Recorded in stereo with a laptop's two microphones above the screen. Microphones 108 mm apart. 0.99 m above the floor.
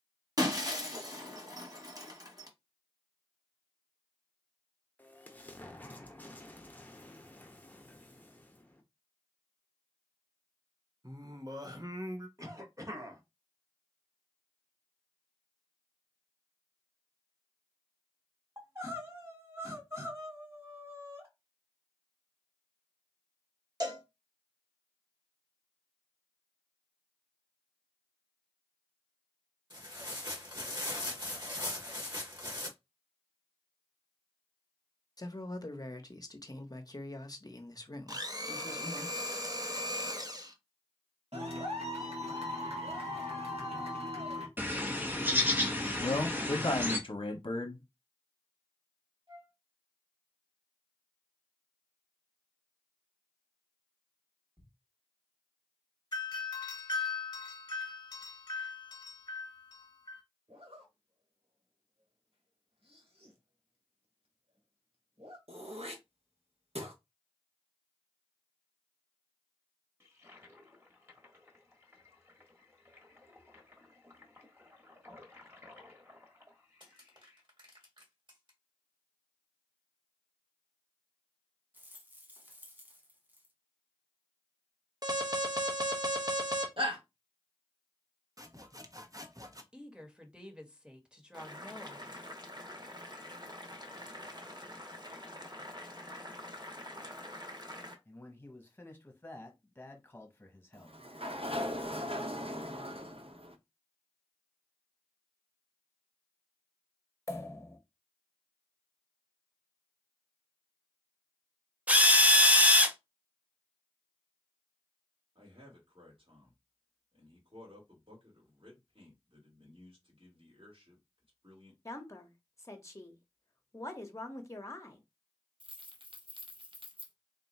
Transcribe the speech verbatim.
Several other rarities detained my curiosity in this room, which was Well, we're dying, Mister Redbird. Eager for David's sake to draw more. And when he was finished with that, Dad called for his help. I have it, cried Tom, and he caught up a bucket of red paint that had been used to give the airship its brilliant... Jumper, said she, what is wrong with your eye?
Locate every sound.
0.4 s breaking glass: 35° right (ahead or behind), 1.5 m
5.0 s an explosion: 15° left (ahead or behind), 0.7 m
11.0 s singing: 40° right (ahead or behind), 0.6 m
12.4 s a cough: 30° right (ahead or behind), 1.2 m
18.6 s crying: 30° right (ahead or behind), 2 m
23.8 s a cowbell: 40° right (ahead or behind), 1.7 m
29.7 s tearing paper: 45° right (ahead or behind), 2.5 m
35.2 s a man speaking: 40° left (ahead or behind), 0.9 m
38.1 s a blender: 40° right (ahead or behind), 0.5 m
41.3 s a clap: 75° right (ahead or behind), 1.8 m
44.6 s a bird: 20° right (ahead or behind), 1.1 m
46.0 s a man speaking: 55° left (ahead or behind), 0.7 m
49.3 s a flute: 45° right (ahead or behind), 3 m
54.6 s a thud: 50° right (ahead or behind), 1.2 m
56.1 s a doorbell: 40° left (ahead or behind), 1.5 m
60.5 s a zipper: 70° right (ahead or behind), 1.5 m
65.5 s throat clearing: 85° right, 1.0 m
70.0 s a toilet flushing: 25° right (ahead or behind), 1.4 m
76.8 s crushing: 50° right (ahead or behind), 3 m
81.7 s a rattle: 15° right (ahead or behind), 0.9 m
85.0 s an alarm: 40° right (ahead or behind), 1.1 m
86.8 s a shout: 60° right (ahead or behind), 2 m
88.4 s sawing: 35° right (ahead or behind), 0.8 m
89.7 s a woman speaking: 10° right (ahead or behind), 1.3 m
91.3 s boiling: 45° right (ahead or behind), 1.0 m
98.0 s a man speaking: 20° left (ahead or behind), 0.9 m
100.7 s a sliding door: 65° right (ahead or behind), 0.6 m
107.3 s a pop: 25° left (ahead or behind), 1.2 m
111.9 s a drill: 15° right (ahead or behind), 0.5 m
115.3 s a man speaking: 60° right (ahead or behind), 2.5 m
121.8 s a woman speaking: 30° left (ahead or behind), 1.1 m
125.6 s keys jangling: 55° right (ahead or behind), 0.7 m